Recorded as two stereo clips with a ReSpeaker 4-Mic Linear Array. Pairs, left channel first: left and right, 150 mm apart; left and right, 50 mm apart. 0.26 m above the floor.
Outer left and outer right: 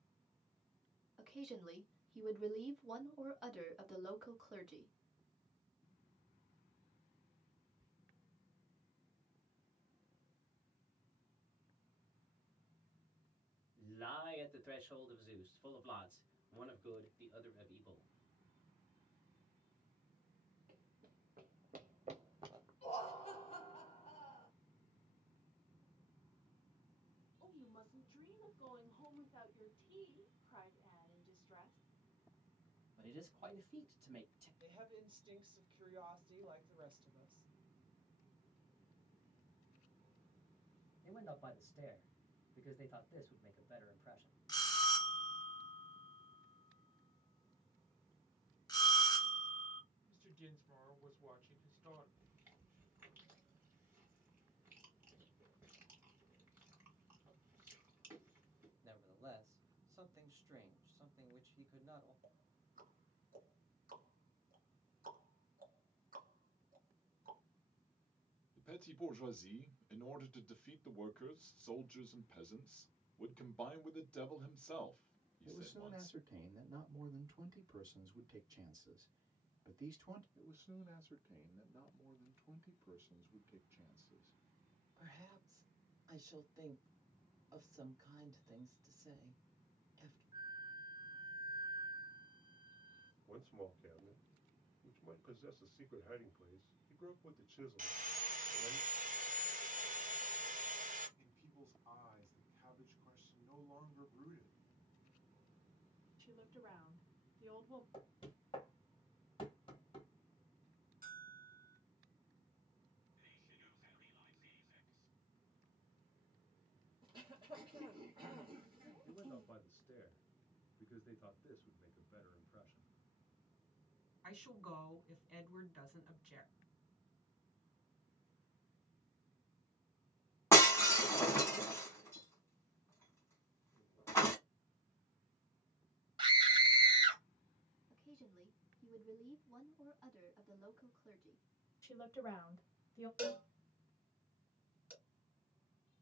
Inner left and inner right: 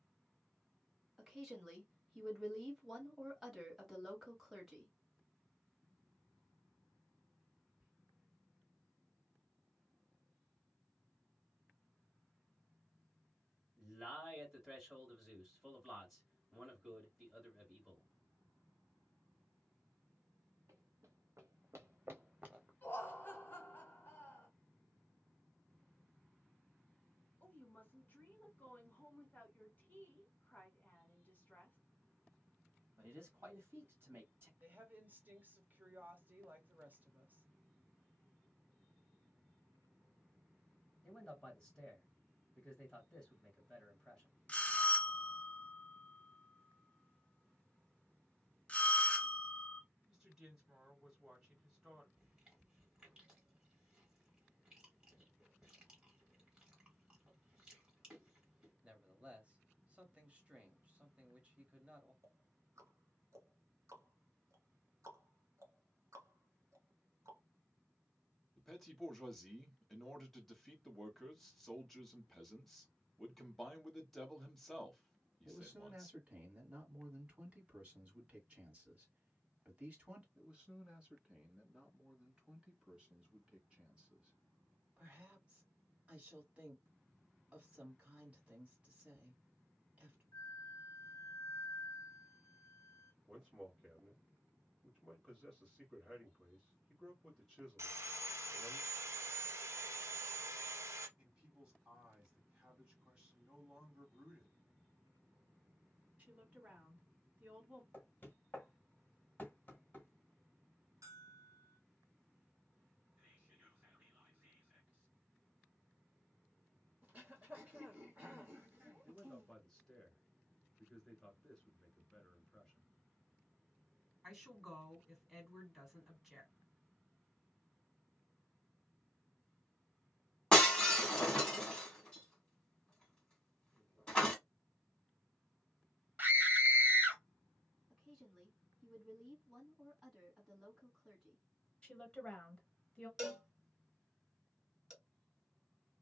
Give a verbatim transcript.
Occasionally he would relieve one or other of the local clergy. Lie at the threshold of Zeus, full of lots, one of good, the other of evil. Oh, you mustn't dream of going home without your tea, cried Anne in distress. But it is quite a feat to make tea. They have instincts of curiosity like the rest of us. They went up by the stair, because they thought this would make a better impression. Mister Dinsmore was watching his daughter. Nevertheless, something strange, something which he could not... The petty bourgeoisie, in order to defeat the workers, soldiers, and peasants, would combine with the devil himself, he said once. It was soon ascertained that not more than twenty persons would take chances. But these twenty... It was soon ascertained that not more than twenty persons would take chances. Perhaps I shall think of some kind things to say after... One small cabinet, which might possess a secret hiding place, he broke with a chisel. And in people's eyes, the cabbage question no longer brooded. She looked around. The old woman... They went up by the stair, because they thought this would make a better impression. I shall go if Edward doesn't object. Occasionally, he would relieve one or other of the local clergy. She looked around. The old...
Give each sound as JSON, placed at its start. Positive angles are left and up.
{"t": 1.2, "sound": "a woman speaking", "side_deg": -5, "distance_m": 1.5}
{"t": 7.8, "sound": "whispering", "side_deg": -25, "distance_m": 2.0}
{"t": 13.8, "sound": "a man speaking", "side_deg": -10, "distance_m": 2.0}
{"t": 20.7, "sound": "running footsteps", "side_deg": -70, "distance_m": 1.4}
{"t": 22.8, "sound": "laughter", "side_deg": 45, "distance_m": 1.4}
{"t": 27.4, "sound": "a woman speaking", "side_deg": 35, "distance_m": 1.7}
{"t": 33.0, "sound": "a man speaking", "side_deg": -40, "distance_m": 2.0}
{"t": 34.6, "sound": "a woman speaking", "side_deg": -35, "distance_m": 1.0}
{"t": 41.0, "sound": "a man speaking", "side_deg": 10, "distance_m": 1.7}
{"t": 44.5, "sound": "a bell", "side_deg": 25, "distance_m": 0.8}
{"t": 50.1, "sound": "a woman speaking", "side_deg": -10, "distance_m": 2.0}
{"t": 52.2, "sound": "chewing", "side_deg": -15, "distance_m": 2.0}
{"t": 58.8, "sound": "a man speaking", "side_deg": -20, "distance_m": 1.0}
{"t": 62.2, "sound": "ticking", "side_deg": -75, "distance_m": 1.1}
{"t": 68.6, "sound": "a man speaking", "side_deg": 5, "distance_m": 1.1}
{"t": 75.5, "sound": "a man speaking", "side_deg": -25, "distance_m": 1.9}
{"t": 80.3, "sound": "a man speaking", "side_deg": -15, "distance_m": 1.3}
{"t": 85.0, "sound": "a woman speaking", "side_deg": -25, "distance_m": 1.9}
{"t": 90.3, "sound": "a flute", "side_deg": 70, "distance_m": 0.7}
{"t": 93.3, "sound": "a man speaking", "side_deg": 0, "distance_m": 1.5}
{"t": 97.8, "sound": "sawing", "side_deg": -65, "distance_m": 0.8}
{"t": 101.2, "sound": "a man speaking", "side_deg": -15, "distance_m": 1.9}
{"t": 106.2, "sound": "a woman speaking", "side_deg": -25, "distance_m": 2.0}
{"t": 107.9, "sound": "knocking", "side_deg": 35, "distance_m": 1.5}
{"t": 111.0, "sound": "a bell", "side_deg": -80, "distance_m": 1.4}
{"t": 113.2, "sound": "whispering", "side_deg": -25, "distance_m": 1.5}
{"t": 117.0, "sound": "throat clearing", "side_deg": -30, "distance_m": 1.5}
{"t": 119.0, "sound": "a man speaking", "side_deg": 15, "distance_m": 1.3}
{"t": 124.2, "sound": "a woman speaking", "side_deg": -5, "distance_m": 2.0}
{"t": 130.5, "sound": "breaking glass", "side_deg": 15, "distance_m": 1.4}
{"t": 136.2, "sound": "a scream", "side_deg": -35, "distance_m": 1.0}
{"t": 137.9, "sound": "a woman speaking", "side_deg": 0, "distance_m": 1.8}
{"t": 141.8, "sound": "a woman speaking", "side_deg": 20, "distance_m": 1.0}
{"t": 143.2, "sound": "a cowbell", "side_deg": -10, "distance_m": 2.0}